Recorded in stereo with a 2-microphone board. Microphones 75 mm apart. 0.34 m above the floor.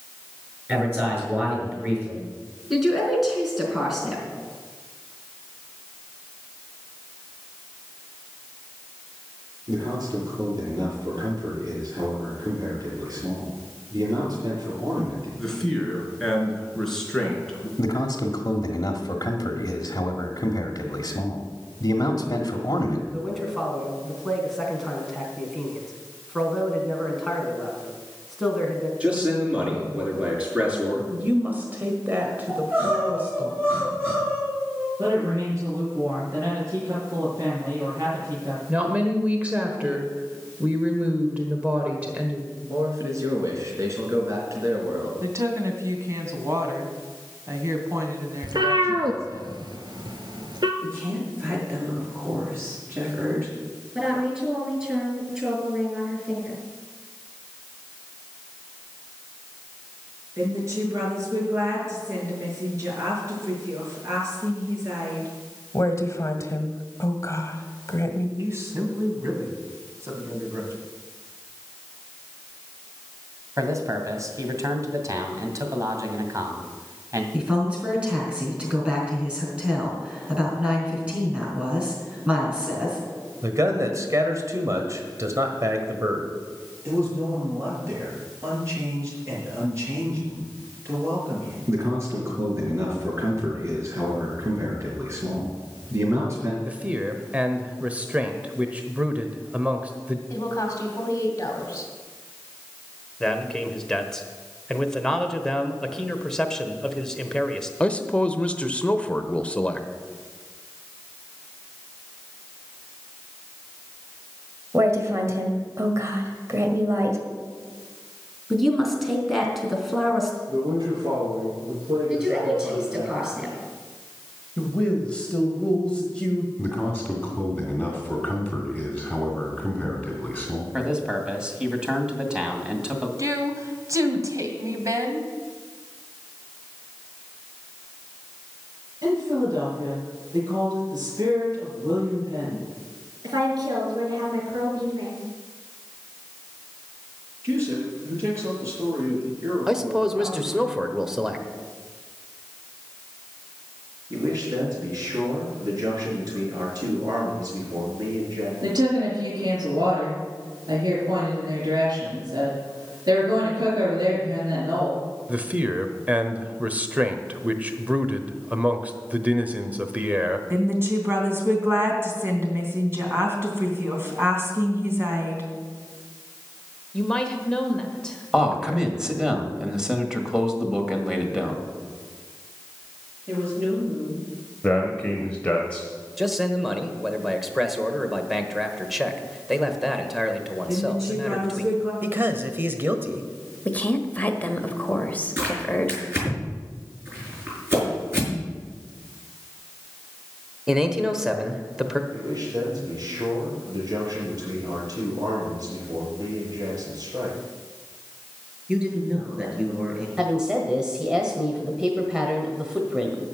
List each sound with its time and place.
0.7 s a man speaking: 25° right (ahead or behind), 6 m
2.7 s a woman speaking: 5° right (ahead or behind), 4.5 m
9.7 s a man speaking: 55° right (ahead or behind), 6.5 m
15.4 s a man speaking: 5° left (ahead or behind), 4 m
17.8 s a man speaking: 50° left (ahead or behind), 1.5 m
23.1 s a man speaking: centre (ahead or behind), 3.5 m
29.0 s a man speaking: 15° right (ahead or behind), 5.5 m
31.1 s a woman speaking: 25° right (ahead or behind), 1.8 m
32.5 s crying: 30° right (ahead or behind), 5 m
35.0 s a man speaking: 50° right (ahead or behind), 6 m
38.7 s a woman speaking: 20° right (ahead or behind), 1.5 m
42.7 s a man speaking: 45° right (ahead or behind), 3.5 m
45.2 s a woman speaking: 40° right (ahead or behind), 2 m
48.4 s a cat meowing: 80° right, 1.3 m
50.8 s a woman speaking: 30° right (ahead or behind), 6.5 m
54.0 s a woman speaking: 10° right (ahead or behind), 5.5 m
60.4 s a woman speaking: 45° right (ahead or behind), 5.5 m
65.7 s a woman speaking: 40° left (ahead or behind), 1.5 m
68.4 s a man speaking: 40° right (ahead or behind), 2.5 m
73.6 s a man speaking: 50° right (ahead or behind), 2 m
77.3 s a woman speaking: 15° right (ahead or behind), 4.5 m
83.4 s a man speaking: 45° right (ahead or behind), 1.5 m
86.8 s a man speaking: 40° right (ahead or behind), 6 m
91.7 s a man speaking: 30° right (ahead or behind), 4 m
96.6 s a man speaking: 20° right (ahead or behind), 0.9 m
100.3 s a woman speaking: 35° left (ahead or behind), 2.5 m
103.2 s a man speaking: 10° left (ahead or behind), 1.2 m
107.8 s a man speaking: 15° left (ahead or behind), 0.8 m
114.7 s a woman speaking: 40° right (ahead or behind), 1.8 m
118.5 s a woman speaking: centre (ahead or behind), 3 m
120.5 s a man speaking: 70° right (ahead or behind), 4.5 m
122.1 s a woman speaking: 15° right (ahead or behind), 5.5 m
124.6 s a man speaking: 15° left (ahead or behind), 2 m
126.6 s a man speaking: centre (ahead or behind), 2 m
130.7 s a man speaking: 10° right (ahead or behind), 2 m
133.2 s a woman speaking: 45° right (ahead or behind), 2.0 m
139.0 s a woman speaking: 50° right (ahead or behind), 6 m
143.2 s a woman speaking: 60° right (ahead or behind), 5 m
147.4 s a man speaking: 40° right (ahead or behind), 5.5 m
149.7 s a man speaking: 5° right (ahead or behind), 0.9 m
154.1 s a man speaking: 55° right (ahead or behind), 6 m
158.6 s a woman speaking: 60° right (ahead or behind), 5.5 m
165.3 s a man speaking: 20° right (ahead or behind), 1.0 m
170.5 s a woman speaking: 30° right (ahead or behind), 3 m
176.9 s a woman speaking: 10° left (ahead or behind), 1.5 m
178.3 s a man speaking: 10° right (ahead or behind), 1.9 m
183.3 s a woman speaking: 35° right (ahead or behind), 5.5 m
184.6 s a man speaking: 15° left (ahead or behind), 1.3 m
186.2 s a man speaking: centre (ahead or behind), 1.3 m
190.7 s a woman speaking: 5° right (ahead or behind), 4.5 m
192.0 s a man speaking: 30° right (ahead or behind), 1.2 m
193.7 s a woman speaking: 20° left (ahead or behind), 1.4 m
195.4 s tearing paper: 30° right (ahead or behind), 5.5 m
200.7 s a man speaking: 5° right (ahead or behind), 1.3 m
202.1 s a man speaking: 60° right (ahead or behind), 6.5 m
208.7 s a man speaking: 15° right (ahead or behind), 7 m
210.2 s a woman speaking: 10° right (ahead or behind), 1.4 m